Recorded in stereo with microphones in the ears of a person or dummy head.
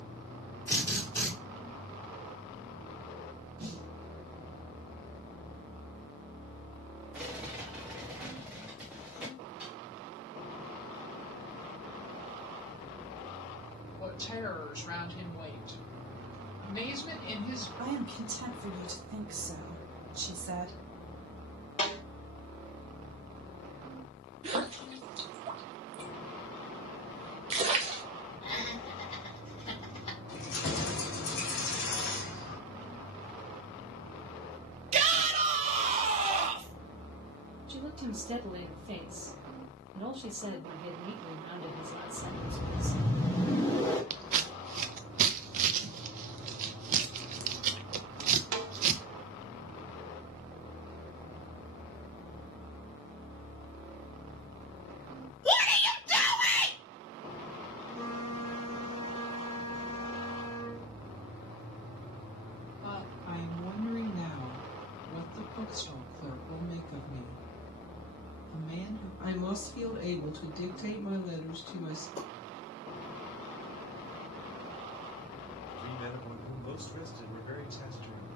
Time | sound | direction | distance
0.7 | a drill | 15° left (ahead or behind) | 2.5 m
3.6 | a snare drum | 25° right (ahead or behind) | 1.2 m
7.1 | a rattle | 10° right (ahead or behind) | 1.2 m
14.0 | a woman speaking | 20° left (ahead or behind) | 1.8 m
17.8 | a woman speaking | 50° right (ahead or behind) | 0.7 m
21.8 | a snare drum | 35° left (ahead or behind) | 2.0 m
24.4 | a splash | 30° right (ahead or behind) | 0.8 m
28.4 | laughter | 30° left (ahead or behind) | 2 m
30.3 | keys jangling | 70° left (ahead or behind) | 1.8 m
34.9 | a shout | 35° right (ahead or behind) | 1.0 m
37.7 | a woman speaking | 30° right (ahead or behind) | 1.0 m
42.2 | a whoosh | 10° left (ahead or behind) | 1.0 m
44.1 | scissors | 40° right (ahead or behind) | 0.5 m
48.5 | a snare drum | 70° right (ahead or behind) | 0.7 m
55.5 | a shout | 10° left (ahead or behind) | 1.0 m
57.9 | a flute | 15° left (ahead or behind) | 3 m
62.8 | a woman speaking | 55° left (ahead or behind) | 3 m
69.2 | a woman speaking | 80° left | 2 m
72.2 | a pop | 40° left (ahead or behind) | 2.5 m
75.8 | a man speaking | 25° left (ahead or behind) | 1.2 m